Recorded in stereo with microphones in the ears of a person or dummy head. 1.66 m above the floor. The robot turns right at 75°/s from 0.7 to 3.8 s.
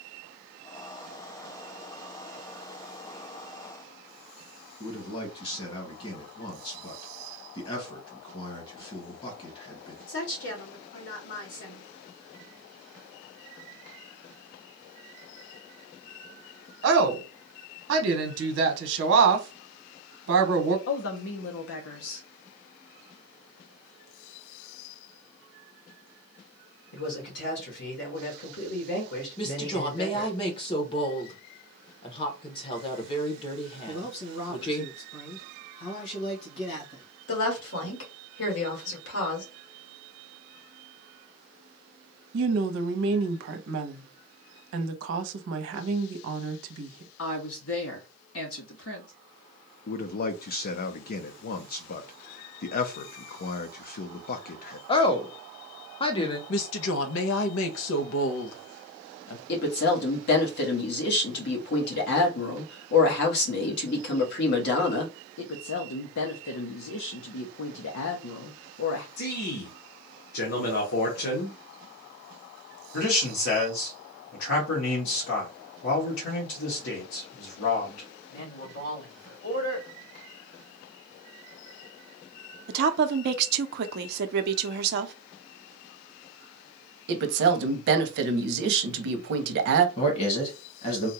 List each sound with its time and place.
4.8 s a man speaking: 30° left (ahead or behind), 1.5 m
10.1 s a woman speaking: 70° left (ahead or behind), 2.5 m
16.8 s a woman speaking: 70° right (ahead or behind), 1.0 m
20.9 s a woman speaking: 65° left (ahead or behind), 0.7 m
26.9 s a man speaking: 75° left (ahead or behind), 1.8 m
29.4 s a woman speaking: 30° left (ahead or behind), 1.1 m
33.9 s a man speaking: 70° left (ahead or behind), 1.6 m
37.3 s a woman speaking: 80° left, 1.9 m
42.3 s a woman speaking: 70° right (ahead or behind), 0.8 m
47.2 s a woman speaking: 80° left, 2 m
49.9 s a man speaking: 50° left (ahead or behind), 0.5 m
54.9 s a woman speaking: 30° left (ahead or behind), 0.7 m
56.5 s a woman speaking: 70° left (ahead or behind), 0.7 m
59.5 s a woman speaking: 65° left (ahead or behind), 1.4 m
65.4 s a woman speaking: 70° left (ahead or behind), 0.6 m
69.2 s a man speaking: 55° left (ahead or behind), 0.9 m
72.9 s a man speaking: 80° left, 1.7 m
78.3 s a man speaking: 55° left (ahead or behind), 2 m
82.7 s a woman speaking: 60° right (ahead or behind), 0.6 m
87.1 s a woman speaking: 60° right (ahead or behind), 0.8 m
90.0 s a man speaking: 40° left (ahead or behind), 1.7 m